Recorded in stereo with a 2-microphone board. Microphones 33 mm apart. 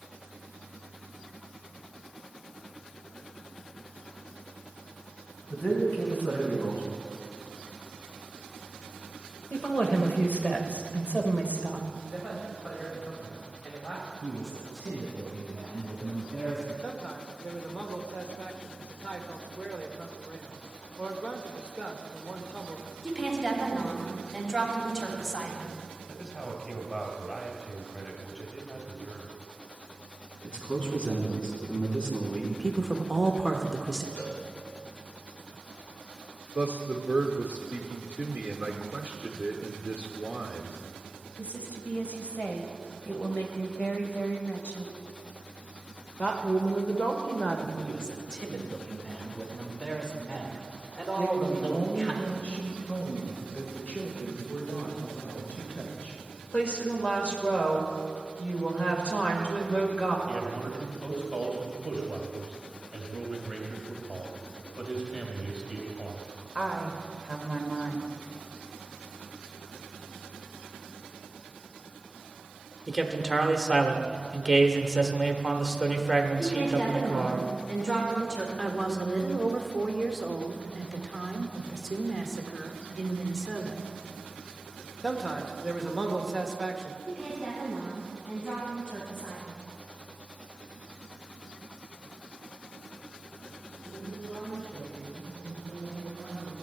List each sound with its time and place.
5.5 s a man speaking: 75° left (ahead or behind), 2.5 m
9.5 s a woman speaking: 55° left (ahead or behind), 1.4 m
12.1 s a man speaking: 55° left (ahead or behind), 2.5 m
14.2 s a man speaking: 15° left (ahead or behind), 4 m
16.8 s a man speaking: 40° left (ahead or behind), 1.2 m
23.0 s a woman speaking: 5° right (ahead or behind), 2.5 m
26.1 s a man speaking: 10° left (ahead or behind), 2 m
30.4 s a man speaking: 30° left (ahead or behind), 2.5 m
32.6 s a woman speaking: 10° left (ahead or behind), 0.7 m
34.2 s a cowbell: 80° left, 2.5 m
36.5 s a man speaking: 30° right (ahead or behind), 0.8 m
41.4 s a woman speaking: 60° left (ahead or behind), 1.5 m
46.2 s a woman speaking: 40° left (ahead or behind), 1.0 m
47.8 s a man speaking: 20° left (ahead or behind), 1.6 m
51.2 s a woman speaking: 55° left (ahead or behind), 1.5 m
56.5 s a woman speaking: 40° left (ahead or behind), 1.8 m
60.3 s a man speaking: 25° right (ahead or behind), 2.5 m
66.5 s a woman speaking: centre (ahead or behind), 1.3 m
72.9 s a man speaking: centre (ahead or behind), 1.0 m
76.4 s a woman speaking: 20° left (ahead or behind), 1.6 m
78.6 s a woman speaking: 5° right (ahead or behind), 1.1 m
85.0 s a man speaking: 10° left (ahead or behind), 0.9 m
87.0 s a woman speaking: 40° left (ahead or behind), 2.5 m
93.8 s a woman speaking: 40° left (ahead or behind), 5 m